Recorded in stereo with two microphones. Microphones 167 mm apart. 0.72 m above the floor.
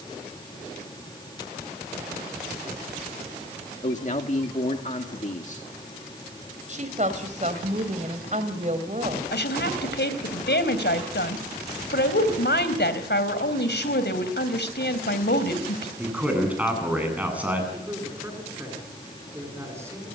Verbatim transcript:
I was now being born onto these. She felt herself moving in an unreal world. I shall have to pay for the damage I've done, but I wouldn't mind that if I were only sure they would understand my motive. You couldn't operate outside.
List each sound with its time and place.
3.8 s a man speaking: 45° left (ahead or behind), 1.7 m
6.7 s a woman speaking: 45° right (ahead or behind), 3.5 m
9.3 s a woman speaking: 80° left, 3.5 m
16.0 s a man speaking: 10° right (ahead or behind), 8 m
17.7 s a man speaking: 15° right (ahead or behind), 9.5 m